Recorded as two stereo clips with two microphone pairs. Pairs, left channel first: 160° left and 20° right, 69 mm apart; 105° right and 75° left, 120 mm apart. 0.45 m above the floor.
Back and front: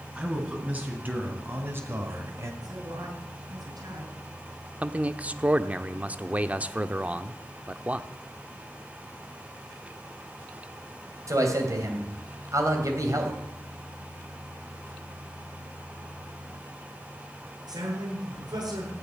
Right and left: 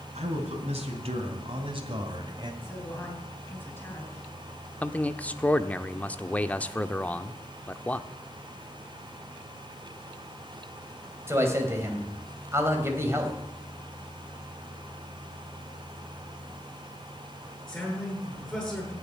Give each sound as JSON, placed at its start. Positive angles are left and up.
{"t": 0.1, "sound": "a man speaking", "azimuth_deg": 50, "distance_m": 3.5}
{"t": 2.6, "sound": "a woman speaking", "azimuth_deg": -30, "distance_m": 6.0}
{"t": 4.8, "sound": "a man speaking", "azimuth_deg": -45, "distance_m": 0.7}
{"t": 11.3, "sound": "a man speaking", "azimuth_deg": 10, "distance_m": 3.0}
{"t": 17.7, "sound": "a man speaking", "azimuth_deg": -15, "distance_m": 7.5}